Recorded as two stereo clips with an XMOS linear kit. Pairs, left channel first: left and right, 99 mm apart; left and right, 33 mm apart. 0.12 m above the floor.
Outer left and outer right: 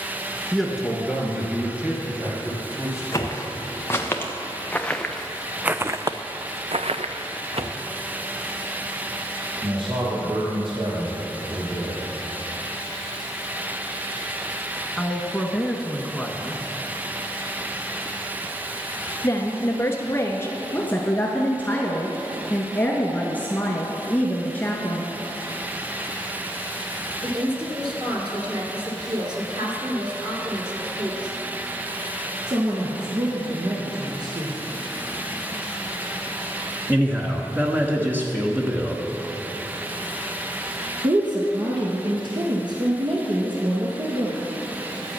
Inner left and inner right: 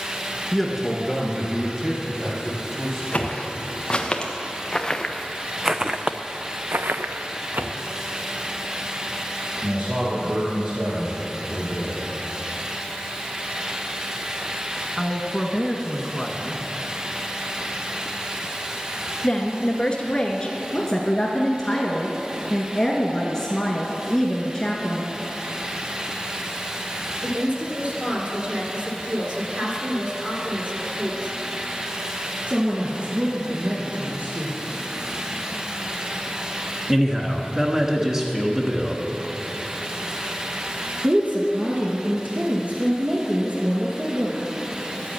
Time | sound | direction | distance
0.5 | a man speaking | centre (ahead or behind) | 1.5 m
3.1 | footsteps | 30° left (ahead or behind) | 2 m
9.6 | a man speaking | 60° right (ahead or behind) | 4 m
15.0 | a man speaking | 5° left (ahead or behind) | 1.1 m
19.2 | a woman speaking | 25° left (ahead or behind) | 1.4 m
20.7 | a woman speaking | 15° left (ahead or behind) | 1.3 m
27.2 | a woman speaking | 45° right (ahead or behind) | 2.5 m
32.5 | a woman speaking | 45° right (ahead or behind) | 1.8 m
36.9 | a man speaking | 20° right (ahead or behind) | 1.1 m
41.0 | a woman speaking | 50° right (ahead or behind) | 1.7 m